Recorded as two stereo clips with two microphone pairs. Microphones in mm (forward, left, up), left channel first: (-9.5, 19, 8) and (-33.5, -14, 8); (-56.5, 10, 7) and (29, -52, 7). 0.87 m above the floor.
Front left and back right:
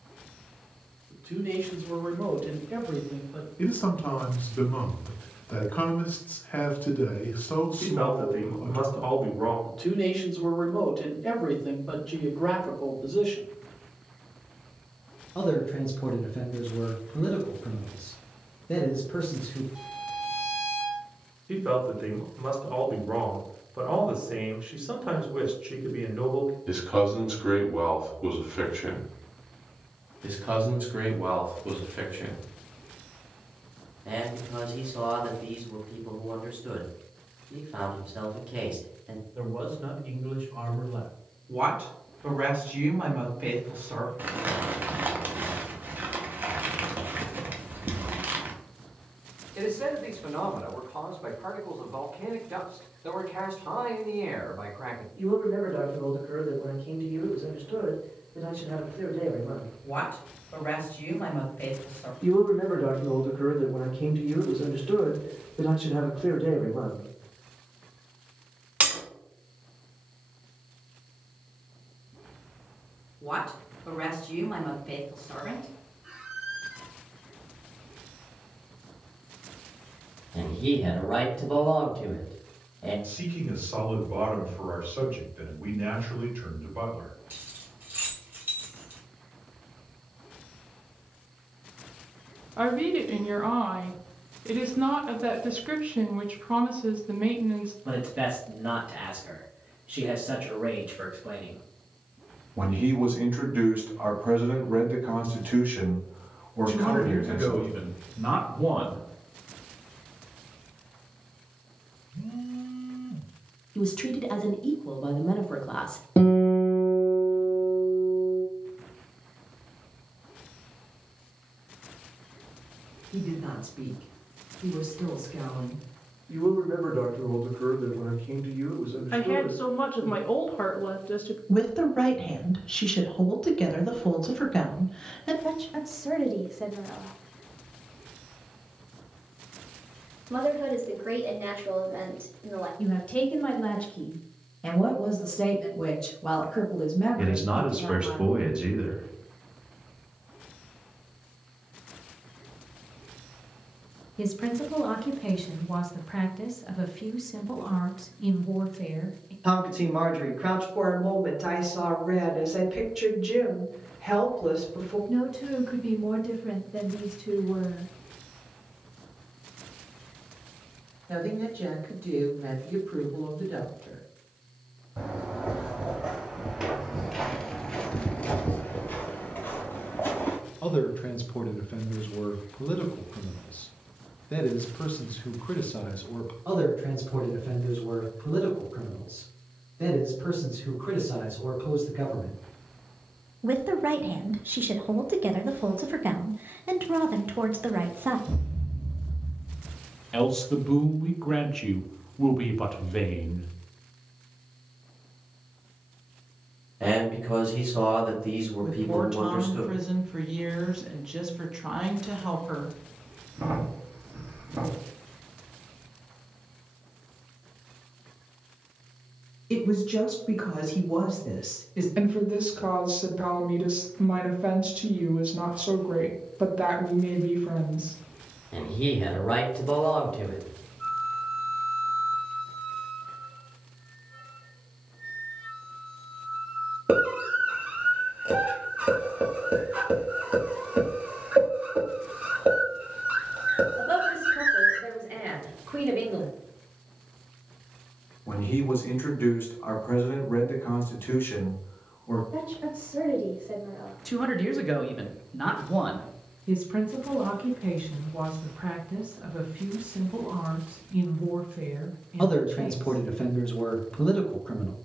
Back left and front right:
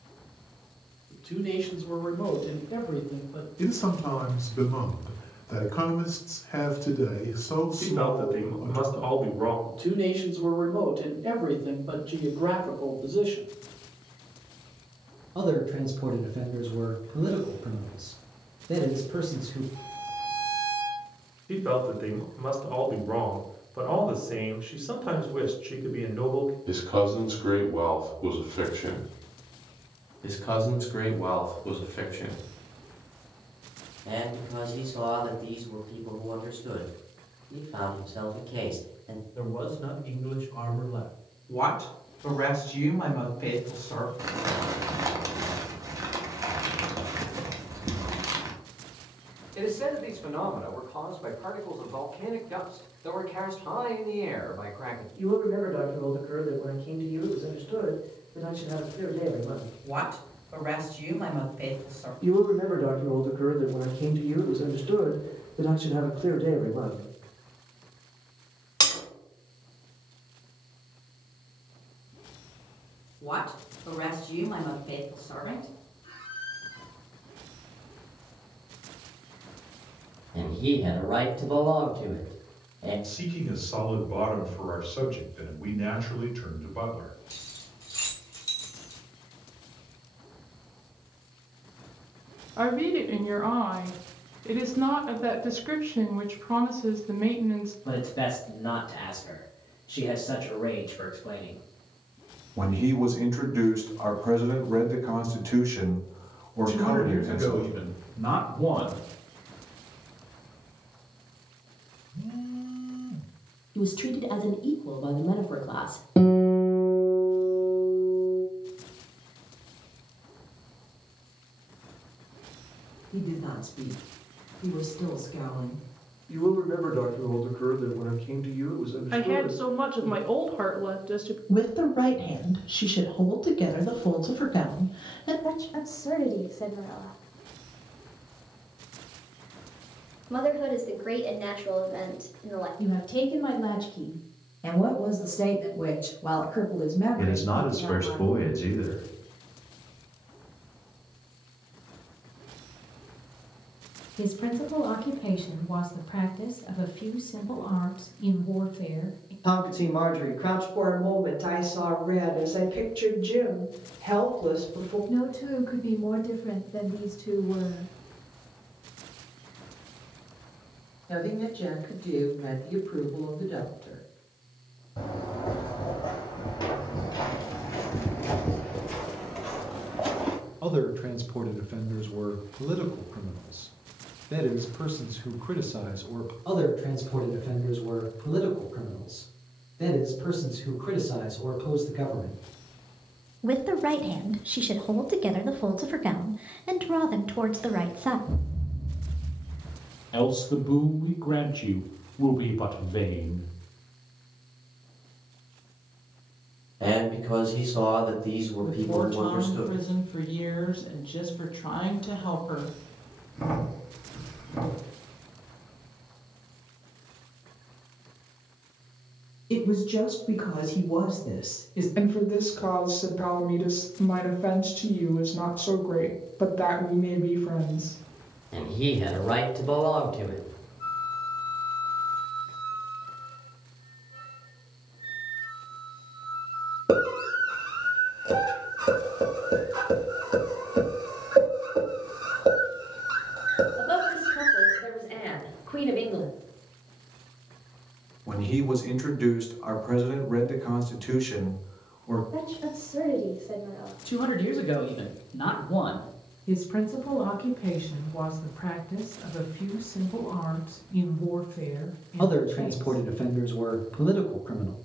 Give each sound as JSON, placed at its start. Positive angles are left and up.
{"t": 1.1, "sound": "a man speaking", "azimuth_deg": -120, "distance_m": 1.5}
{"t": 3.6, "sound": "a man speaking", "azimuth_deg": 90, "distance_m": 0.8}
{"t": 7.8, "sound": "a man speaking", "azimuth_deg": -105, "distance_m": 2.5}
{"t": 9.6, "sound": "a man speaking", "azimuth_deg": -30, "distance_m": 1.6}
{"t": 15.3, "sound": "a man speaking", "azimuth_deg": -10, "distance_m": 0.8}
{"t": 19.8, "sound": "a violin", "azimuth_deg": 165, "distance_m": 1.5}
{"t": 21.5, "sound": "a man speaking", "azimuth_deg": -100, "distance_m": 1.0}
{"t": 26.7, "sound": "a man speaking", "azimuth_deg": -60, "distance_m": 1.4}
{"t": 30.2, "sound": "a man speaking", "azimuth_deg": -155, "distance_m": 1.2}
{"t": 34.0, "sound": "a man speaking", "azimuth_deg": -65, "distance_m": 1.5}
{"t": 39.4, "sound": "a man speaking", "azimuth_deg": -155, "distance_m": 1.3}
{"t": 41.5, "sound": "a woman speaking", "azimuth_deg": -155, "distance_m": 1.7}
{"t": 44.2, "sound": "crumpling", "azimuth_deg": -95, "distance_m": 0.6}
{"t": 49.5, "sound": "a man speaking", "azimuth_deg": -100, "distance_m": 2.5}
{"t": 55.2, "sound": "a man speaking", "azimuth_deg": -105, "distance_m": 2.0}
{"t": 59.8, "sound": "a woman speaking", "azimuth_deg": 35, "distance_m": 1.8}
{"t": 62.2, "sound": "a man speaking", "azimuth_deg": -50, "distance_m": 2.5}
{"t": 68.8, "sound": "breaking glass", "azimuth_deg": -170, "distance_m": 1.1}
{"t": 73.2, "sound": "a woman speaking", "azimuth_deg": 145, "distance_m": 1.1}
{"t": 76.0, "sound": "a squeak", "azimuth_deg": 165, "distance_m": 1.8}
{"t": 80.3, "sound": "a man speaking", "azimuth_deg": -25, "distance_m": 2.0}
{"t": 83.0, "sound": "a man speaking", "azimuth_deg": -130, "distance_m": 2.0}
{"t": 87.3, "sound": "keys jangling", "azimuth_deg": -160, "distance_m": 1.6}
{"t": 92.6, "sound": "a woman speaking", "azimuth_deg": -90, "distance_m": 0.7}
{"t": 97.8, "sound": "a man speaking", "azimuth_deg": -170, "distance_m": 1.0}
{"t": 102.6, "sound": "a man speaking", "azimuth_deg": -90, "distance_m": 1.1}
{"t": 106.7, "sound": "a man speaking", "azimuth_deg": -90, "distance_m": 2.5}
{"t": 112.1, "sound": "a phone buzzing", "azimuth_deg": -80, "distance_m": 1.8}
{"t": 113.8, "sound": "a woman speaking", "azimuth_deg": 120, "distance_m": 0.8}
{"t": 116.2, "sound": "a guitar", "azimuth_deg": 75, "distance_m": 0.9}
{"t": 123.1, "sound": "a woman speaking", "azimuth_deg": -175, "distance_m": 1.7}
{"t": 126.3, "sound": "a man speaking", "azimuth_deg": -130, "distance_m": 1.4}
{"t": 129.1, "sound": "a woman speaking", "azimuth_deg": 35, "distance_m": 0.7}
{"t": 131.5, "sound": "a woman speaking", "azimuth_deg": 125, "distance_m": 0.9}
{"t": 135.4, "sound": "a woman speaking", "azimuth_deg": 150, "distance_m": 0.7}
{"t": 140.3, "sound": "a woman speaking", "azimuth_deg": -110, "distance_m": 1.4}
{"t": 142.8, "sound": "a woman speaking", "azimuth_deg": 110, "distance_m": 0.9}
{"t": 144.6, "sound": "a woman speaking", "azimuth_deg": 105, "distance_m": 0.7}
{"t": 147.2, "sound": "a man speaking", "azimuth_deg": 180, "distance_m": 0.8}
{"t": 154.2, "sound": "a woman speaking", "azimuth_deg": 140, "distance_m": 0.7}
{"t": 159.4, "sound": "a man speaking", "azimuth_deg": 175, "distance_m": 1.4}
{"t": 160.8, "sound": "a woman speaking", "azimuth_deg": -45, "distance_m": 1.6}
{"t": 165.1, "sound": "a woman speaking", "azimuth_deg": 170, "distance_m": 0.6}
{"t": 171.1, "sound": "a woman speaking", "azimuth_deg": -145, "distance_m": 2.0}
{"t": 175.0, "sound": "footsteps", "azimuth_deg": -175, "distance_m": 1.9}
{"t": 180.6, "sound": "a man speaking", "azimuth_deg": 25, "distance_m": 0.6}
{"t": 186.4, "sound": "a man speaking", "azimuth_deg": -120, "distance_m": 2.5}
{"t": 193.4, "sound": "a woman speaking", "azimuth_deg": -110, "distance_m": 0.6}
{"t": 198.3, "sound": "a thud", "azimuth_deg": -105, "distance_m": 2.5}
{"t": 200.1, "sound": "a man speaking", "azimuth_deg": 130, "distance_m": 0.6}
{"t": 206.8, "sound": "a man speaking", "azimuth_deg": -65, "distance_m": 2.0}
{"t": 208.6, "sound": "a woman speaking", "azimuth_deg": 160, "distance_m": 0.9}
{"t": 213.3, "sound": "a crack", "azimuth_deg": -125, "distance_m": 1.2}
{"t": 219.5, "sound": "a woman speaking", "azimuth_deg": 130, "distance_m": 1.2}
{"t": 222.0, "sound": "a woman speaking", "azimuth_deg": -160, "distance_m": 0.9}
{"t": 228.5, "sound": "a man speaking", "azimuth_deg": 70, "distance_m": 1.1}
{"t": 230.8, "sound": "a flute", "azimuth_deg": -35, "distance_m": 2.0}
{"t": 236.9, "sound": "a scream", "azimuth_deg": -80, "distance_m": 1.2}
{"t": 243.8, "sound": "a woman speaking", "azimuth_deg": -140, "distance_m": 1.9}
{"t": 248.3, "sound": "a man speaking", "azimuth_deg": 55, "distance_m": 1.0}
{"t": 252.3, "sound": "a woman speaking", "azimuth_deg": -90, "distance_m": 2.0}
{"t": 254.1, "sound": "a man speaking", "azimuth_deg": 145, "distance_m": 0.8}
{"t": 256.5, "sound": "a woman speaking", "azimuth_deg": -155, "distance_m": 0.7}
{"t": 262.2, "sound": "a man speaking", "azimuth_deg": 95, "distance_m": 0.6}